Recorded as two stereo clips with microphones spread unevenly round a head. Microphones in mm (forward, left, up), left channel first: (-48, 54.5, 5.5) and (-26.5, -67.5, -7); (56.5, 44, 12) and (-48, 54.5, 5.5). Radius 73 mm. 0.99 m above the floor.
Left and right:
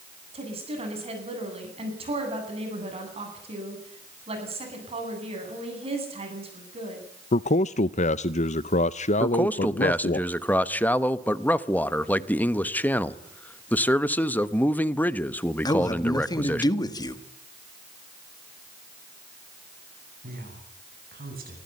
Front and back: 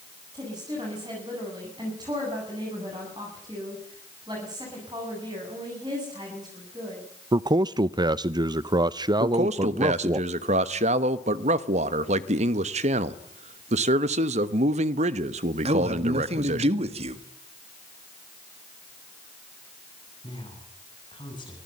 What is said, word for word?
Teddy stood on his head literally and tore about the neighborhood on Octu like a second Paul Revere, only his tidings were good. For coastal passages across shallow, For coastal but passages rough across shallow but rough water, like the English Channel, the services of moving bridges will be I called into requisition. I will have nothing to do with you. Yeah, constant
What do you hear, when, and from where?
0.3 s a woman speaking: 120° right, 9.5 m
7.3 s a man speaking: 130° left, 0.5 m
9.2 s a man speaking: straight behind, 1.1 m
15.7 s a man speaking: 160° left, 2.0 m
20.2 s a woman speaking: 70° right, 9.5 m